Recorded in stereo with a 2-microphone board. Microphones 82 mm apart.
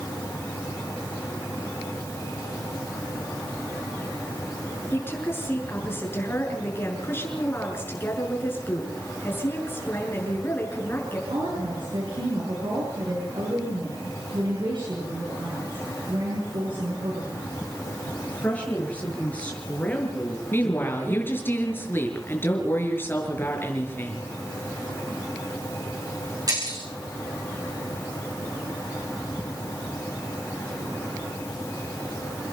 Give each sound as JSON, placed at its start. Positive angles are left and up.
{"t": 4.9, "sound": "a woman speaking", "side_deg": 25, "distance_m": 7.0}
{"t": 11.3, "sound": "a woman speaking", "side_deg": -80, "distance_m": 6.5}
{"t": 18.3, "sound": "a woman speaking", "side_deg": 15, "distance_m": 5.5}
{"t": 20.5, "sound": "a woman speaking", "side_deg": 25, "distance_m": 5.5}
{"t": 26.5, "sound": "breaking glass", "side_deg": -50, "distance_m": 8.0}